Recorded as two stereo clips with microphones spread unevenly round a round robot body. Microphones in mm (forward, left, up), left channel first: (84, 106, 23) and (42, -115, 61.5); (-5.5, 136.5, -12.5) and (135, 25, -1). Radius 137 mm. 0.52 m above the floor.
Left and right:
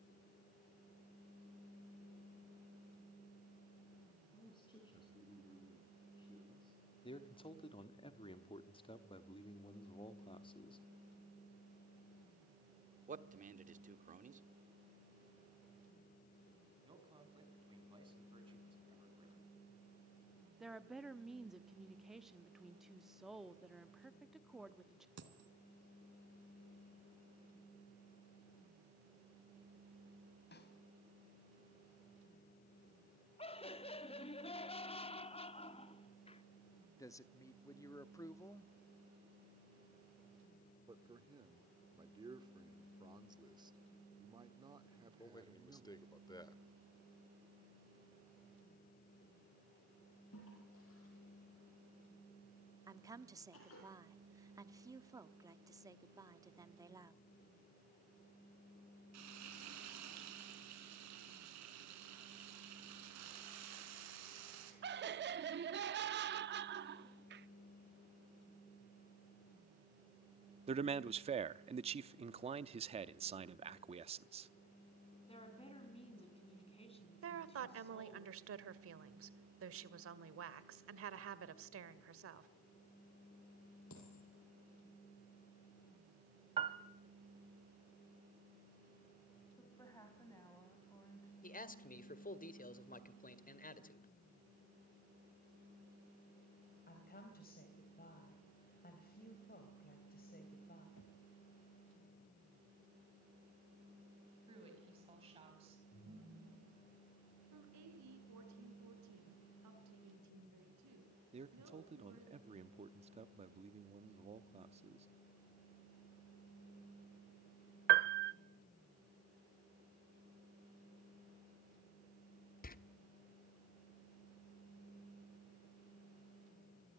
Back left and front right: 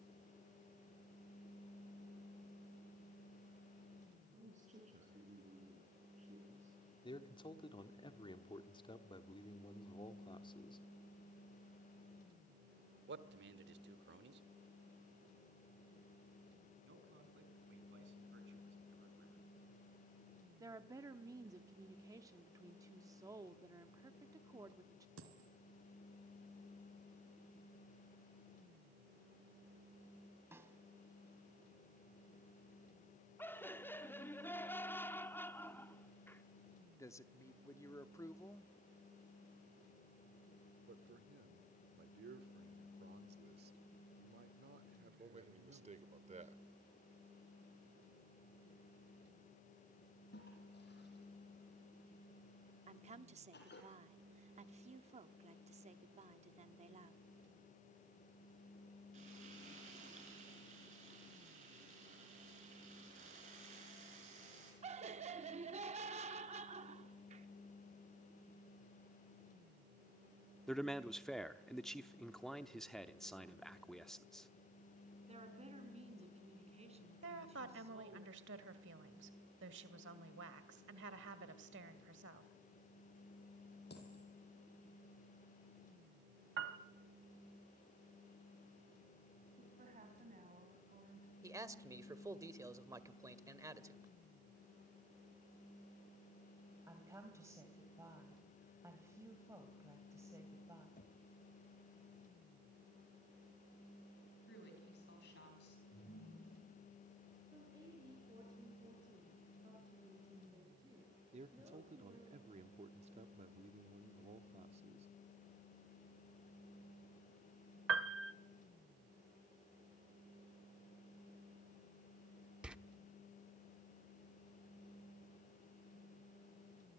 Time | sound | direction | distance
4.3 | a man speaking | 10° left | 5 m
7.0 | a man speaking | 110° left | 1.5 m
13.1 | a man speaking | 45° right | 1.4 m
16.8 | a man speaking | 30° right | 5.5 m
20.6 | a woman speaking | 10° left | 0.9 m
25.2 | a dropped coin | 60° right | 2.5 m
30.5 | a snare drum | 40° left | 3 m
33.4 | laughter | 75° left | 1.2 m
37.0 | a man speaking | 100° left | 0.7 m
40.9 | a man speaking | 25° right | 1.5 m
45.2 | a man speaking | 10° left | 1.6 m
50.3 | a toilet flushing | 120° left | 5 m
52.9 | a woman speaking | 20° right | 1.2 m
59.1 | frying | 105° right | 5 m
64.8 | laughter | 80° right | 0.9 m
70.7 | a man speaking | 145° right | 0.6 m
75.3 | a woman speaking | 15° left | 6.5 m
77.2 | a woman speaking | 75° right | 2.0 m
83.9 | a dropped coin | 115° left | 5.5 m
86.6 | a piano | 35° right | 1.4 m
89.6 | a woman speaking | 5° left | 4 m
91.4 | a man speaking | 35° left | 2 m
96.9 | a woman speaking | 35° left | 3.5 m
101.0 | knocking | 105° left | 2.5 m
104.5 | a woman speaking | 170° right | 4.5 m
105.9 | a ringtone | 155° right | 8 m
107.5 | a woman speaking | 115° right | 6 m
111.3 | a man speaking | 45° right | 0.8 m
117.9 | a piano | 55° right | 0.9 m
122.6 | a door slam | 50° left | 0.8 m